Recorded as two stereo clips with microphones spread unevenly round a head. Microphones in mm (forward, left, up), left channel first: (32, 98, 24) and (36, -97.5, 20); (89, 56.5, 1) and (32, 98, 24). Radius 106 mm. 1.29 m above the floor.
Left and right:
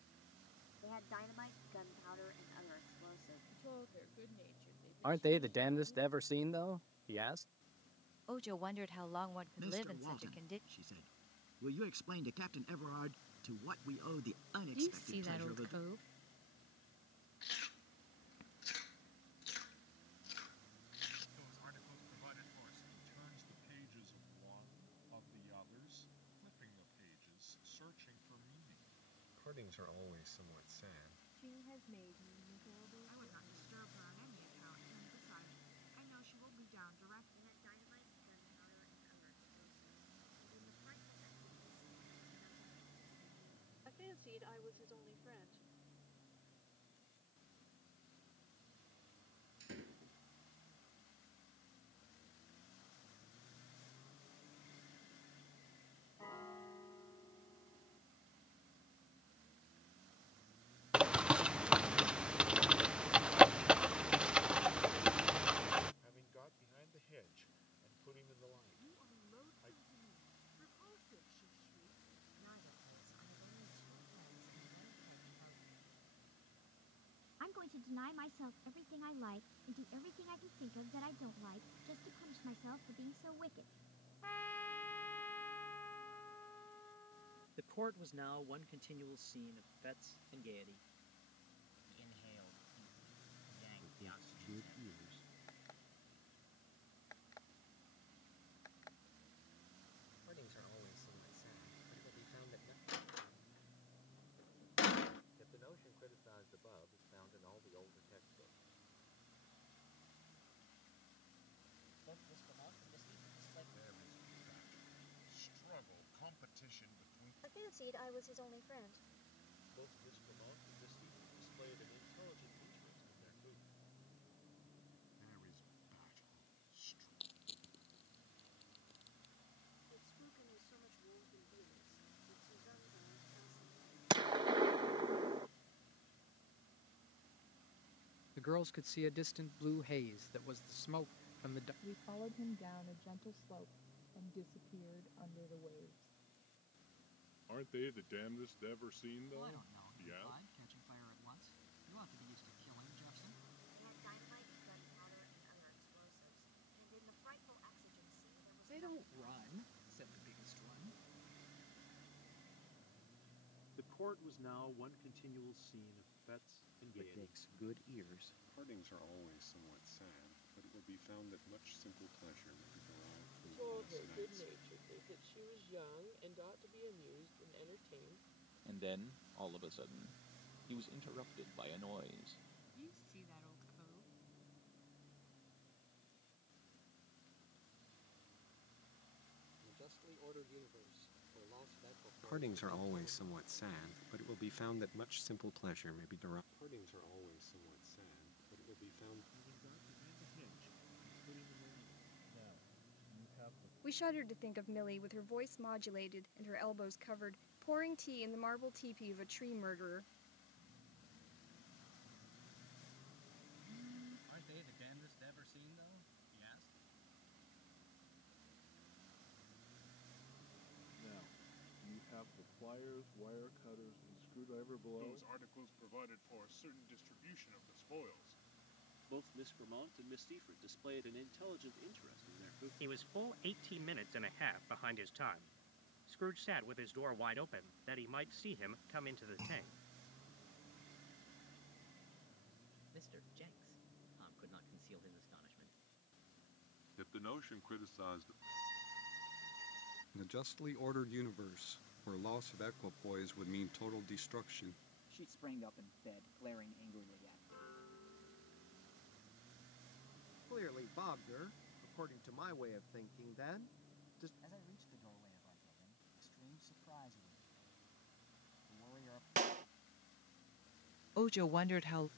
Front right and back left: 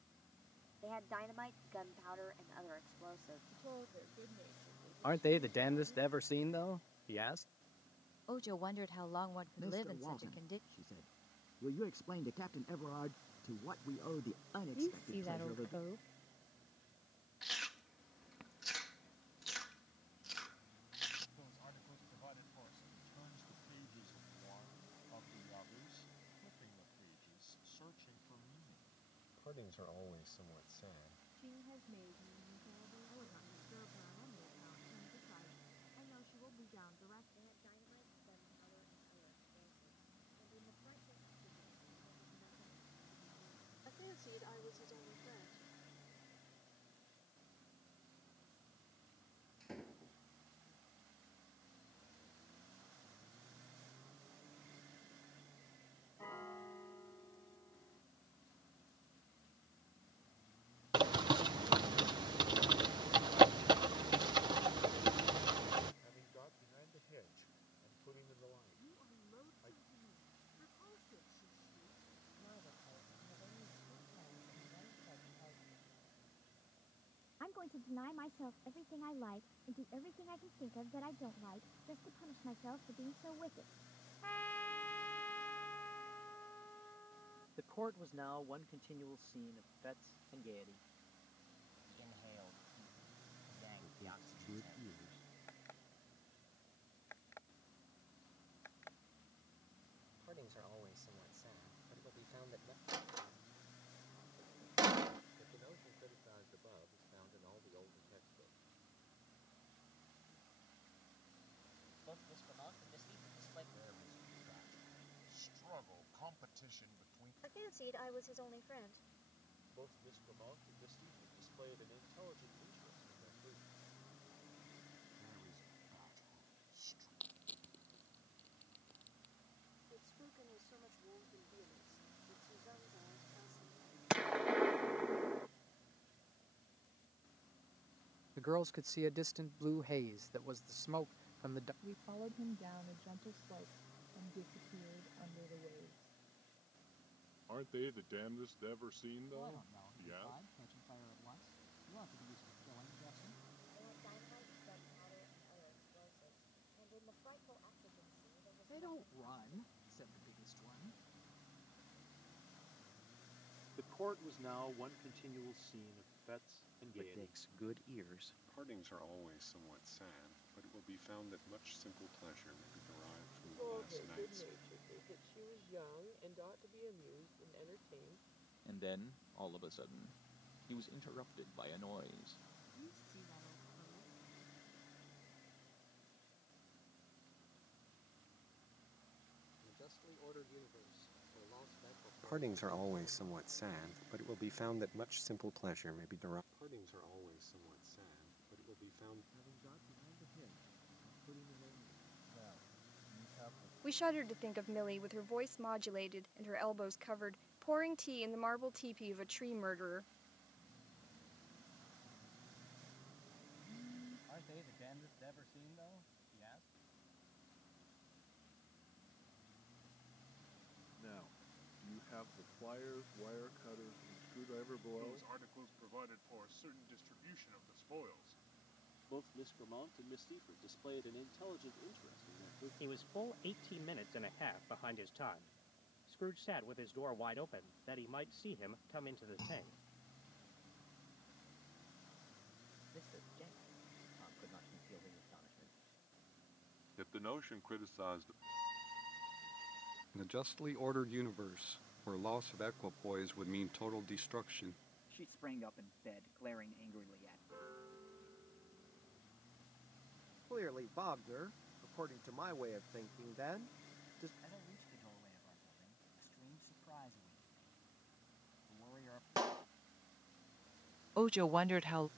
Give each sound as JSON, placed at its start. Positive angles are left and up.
{"t": 0.8, "sound": "a woman speaking", "azimuth_deg": 80}
{"t": 3.5, "sound": "a woman speaking", "azimuth_deg": 140}
{"t": 5.0, "sound": "a man speaking", "azimuth_deg": -20}
{"t": 8.3, "sound": "a woman speaking", "azimuth_deg": 0}
{"t": 9.6, "sound": "a man speaking", "azimuth_deg": -110}
{"t": 14.8, "sound": "a woman speaking", "azimuth_deg": -100}
{"t": 17.4, "sound": "chewing", "azimuth_deg": 60}
{"t": 21.4, "sound": "a man speaking", "azimuth_deg": -85}
{"t": 22.9, "sound": "a man speaking", "azimuth_deg": -60}
{"t": 29.4, "sound": "a man speaking", "azimuth_deg": -65}
{"t": 31.4, "sound": "a woman speaking", "azimuth_deg": 175}
{"t": 33.1, "sound": "a woman speaking", "azimuth_deg": -110}
{"t": 37.4, "sound": "a woman speaking", "azimuth_deg": -75}
{"t": 43.9, "sound": "a woman speaking", "azimuth_deg": -5}
{"t": 49.6, "sound": "a door slam", "azimuth_deg": -125}
{"t": 56.2, "sound": "a piano", "azimuth_deg": 15}
{"t": 60.9, "sound": "a bird", "azimuth_deg": -175}
{"t": 66.0, "sound": "a man speaking", "azimuth_deg": 5}
{"t": 68.8, "sound": "a woman speaking", "azimuth_deg": 5}
{"t": 72.4, "sound": "a woman speaking", "azimuth_deg": -100}
{"t": 77.4, "sound": "a woman speaking", "azimuth_deg": -115}
{"t": 84.2, "sound": "a trumpet", "azimuth_deg": 10}
{"t": 87.6, "sound": "a man speaking", "azimuth_deg": -135}
{"t": 91.9, "sound": "a man speaking", "azimuth_deg": 125}
{"t": 93.8, "sound": "a man speaking", "azimuth_deg": -155}
{"t": 95.5, "sound": "an alarm clock", "azimuth_deg": 20}
{"t": 100.2, "sound": "a man speaking", "azimuth_deg": 125}
{"t": 102.9, "sound": "a door slam", "azimuth_deg": 125}
{"t": 105.4, "sound": "a man speaking", "azimuth_deg": 170}
{"t": 112.0, "sound": "a man speaking", "azimuth_deg": 45}
{"t": 113.7, "sound": "a man speaking", "azimuth_deg": 135}
{"t": 117.4, "sound": "a woman speaking", "azimuth_deg": 15}
{"t": 119.7, "sound": "a man speaking", "azimuth_deg": 130}
{"t": 125.2, "sound": "a man speaking", "azimuth_deg": 120}
{"t": 127.2, "sound": "crushing", "azimuth_deg": 35}
{"t": 129.9, "sound": "a woman speaking", "azimuth_deg": 115}
{"t": 134.1, "sound": "a gunshot", "azimuth_deg": -155}
{"t": 138.4, "sound": "a man speaking", "azimuth_deg": 100}
{"t": 141.8, "sound": "a woman speaking", "azimuth_deg": 160}
{"t": 147.5, "sound": "a man speaking", "azimuth_deg": 140}
{"t": 149.3, "sound": "a man speaking", "azimuth_deg": -100}
{"t": 153.8, "sound": "a woman speaking", "azimuth_deg": -90}
{"t": 158.7, "sound": "a woman speaking", "azimuth_deg": -50}
{"t": 163.8, "sound": "a man speaking", "azimuth_deg": 80}
{"t": 167.0, "sound": "a man speaking", "azimuth_deg": 50}
{"t": 168.5, "sound": "a man speaking", "azimuth_deg": 50}
{"t": 173.4, "sound": "a woman speaking", "azimuth_deg": -155}
{"t": 178.7, "sound": "a man speaking", "azimuth_deg": -25}
{"t": 182.8, "sound": "a woman speaking", "azimuth_deg": 0}
{"t": 189.6, "sound": "a man speaking", "azimuth_deg": -30}
{"t": 192.2, "sound": "a man speaking", "azimuth_deg": 95}
{"t": 196.5, "sound": "a man speaking", "azimuth_deg": 150}
{"t": 199.3, "sound": "a man speaking", "azimuth_deg": -140}
{"t": 202.3, "sound": "a man speaking", "azimuth_deg": -140}
{"t": 203.8, "sound": "a woman speaking", "azimuth_deg": 60}
{"t": 210.6, "sound": "a phone buzzing", "azimuth_deg": -105}
{"t": 214.3, "sound": "a man speaking", "azimuth_deg": -120}
{"t": 221.0, "sound": "a man speaking", "azimuth_deg": 30}
{"t": 225.0, "sound": "a man speaking", "azimuth_deg": 150}
{"t": 229.1, "sound": "a man speaking", "azimuth_deg": -60}
{"t": 232.8, "sound": "a man speaking", "azimuth_deg": -70}
{"t": 239.4, "sound": "a clunk", "azimuth_deg": -15}
{"t": 242.9, "sound": "a man speaking", "azimuth_deg": -115}
{"t": 247.0, "sound": "a man speaking", "azimuth_deg": 90}
{"t": 248.4, "sound": "a violin", "azimuth_deg": -165}
{"t": 250.1, "sound": "a man speaking", "azimuth_deg": 70}
{"t": 255.1, "sound": "a man speaking", "azimuth_deg": 30}
{"t": 257.5, "sound": "a piano", "azimuth_deg": 105}
{"t": 260.5, "sound": "a man speaking", "azimuth_deg": 85}
{"t": 264.4, "sound": "a man speaking", "azimuth_deg": 20}
{"t": 269.4, "sound": "a clap", "azimuth_deg": -145}
{"t": 271.2, "sound": "a woman speaking", "azimuth_deg": 60}